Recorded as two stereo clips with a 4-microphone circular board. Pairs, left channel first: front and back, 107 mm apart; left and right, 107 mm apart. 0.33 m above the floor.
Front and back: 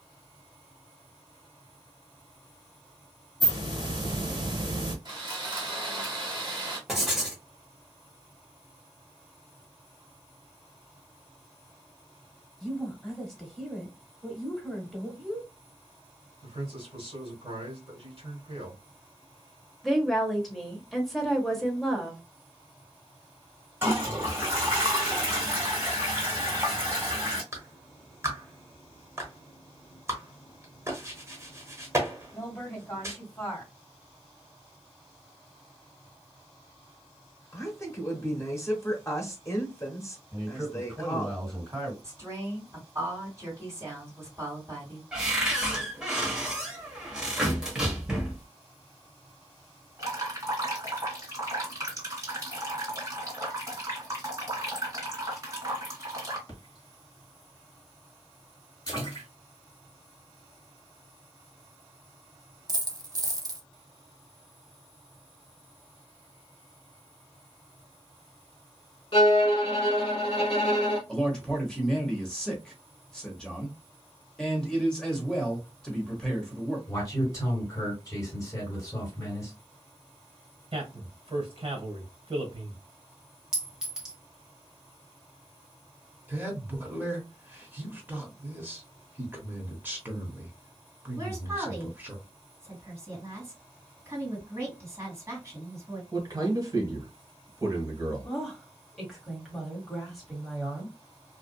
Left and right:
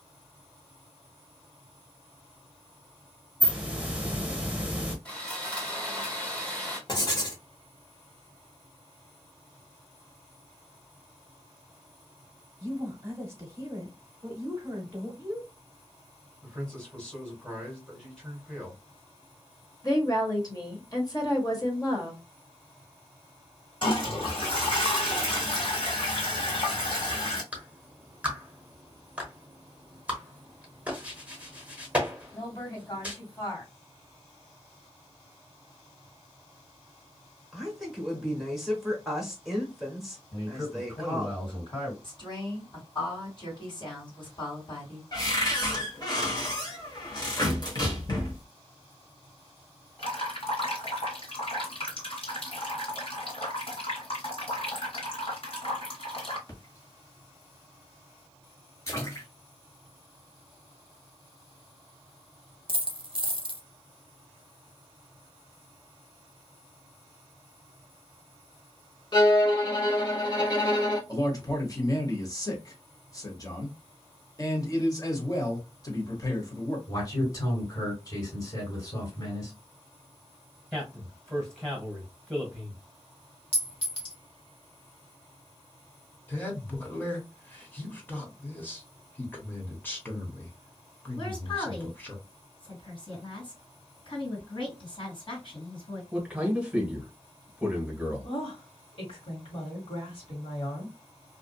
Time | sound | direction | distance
3.4 | a hiss | 165° right | 0.9 m
5.0 | sawing | 165° left | 1.4 m
6.9 | writing | 95° left | 1.1 m
12.6 | a woman speaking | 80° right | 1.0 m
16.4 | a man speaking | 170° left | 1.6 m
19.8 | a woman speaking | 85° left | 1.0 m
23.8 | a toilet flushing | 115° left | 2 m
27.5 | a clap | 150° right | 0.9 m
32.3 | a woman speaking | 60° left | 2.0 m
37.5 | a woman speaking | 5° right | 1.0 m
40.3 | a man speaking | 120° left | 2 m
42.0 | a woman speaking | 120° left | 2.0 m
45.1 | a cupboard door | 100° left | 1.0 m
50.0 | dripping | 125° left | 2 m
56.5 | a splash | 40° left | 1.5 m
62.7 | a dropped coin | 125° right | 0.5 m
69.1 | a violin | 40° left | 1.0 m
71.1 | a man speaking | 80° left | 1.1 m
76.9 | a man speaking | 50° left | 1.9 m
80.7 | a man speaking | 170° left | 1.6 m
83.5 | a clink | 100° left | 1.2 m
86.3 | a man speaking | 135° left | 0.9 m
91.2 | a woman speaking | 120° left | 2.5 m
96.1 | a man speaking | 160° right | 1.2 m
98.2 | a woman speaking | 90° left | 1.5 m